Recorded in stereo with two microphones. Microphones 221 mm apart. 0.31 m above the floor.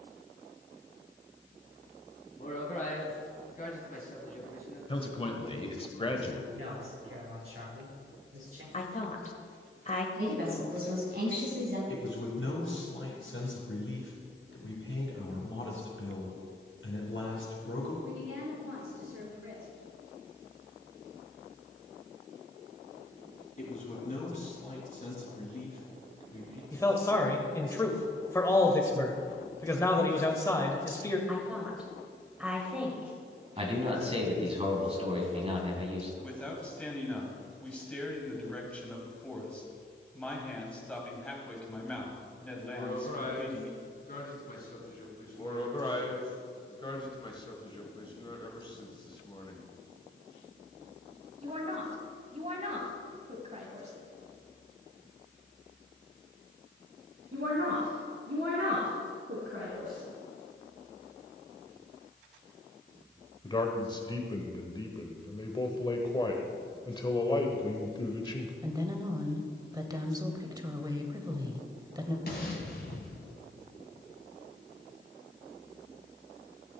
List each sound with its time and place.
2.4 s a man speaking: 40° left (ahead or behind), 2 m
4.9 s a man speaking: 25° left (ahead or behind), 1.3 m
6.5 s a man speaking: 80° right, 4.5 m
8.7 s a woman speaking: 35° left (ahead or behind), 1.0 m
10.2 s a woman speaking: 45° right (ahead or behind), 2.5 m
11.9 s a man speaking: 60° left (ahead or behind), 3.5 m
18.0 s a woman speaking: 75° right (ahead or behind), 4.5 m
23.6 s a man speaking: 35° left (ahead or behind), 3.5 m
26.7 s a man speaking: 15° left (ahead or behind), 1.2 m
31.3 s a woman speaking: 5° right (ahead or behind), 1.4 m
33.6 s a man speaking: 25° right (ahead or behind), 2 m
36.2 s a man speaking: 5° left (ahead or behind), 2 m
42.7 s a man speaking: 40° left (ahead or behind), 2.5 m
45.4 s a man speaking: 20° left (ahead or behind), 1.6 m
51.4 s a woman speaking: 30° right (ahead or behind), 2 m
57.3 s a woman speaking: 70° right (ahead or behind), 2.5 m
63.4 s a man speaking: 20° left (ahead or behind), 1.0 m
68.6 s a woman speaking: 20° right (ahead or behind), 1.1 m
72.3 s an explosion: 45° left (ahead or behind), 1.5 m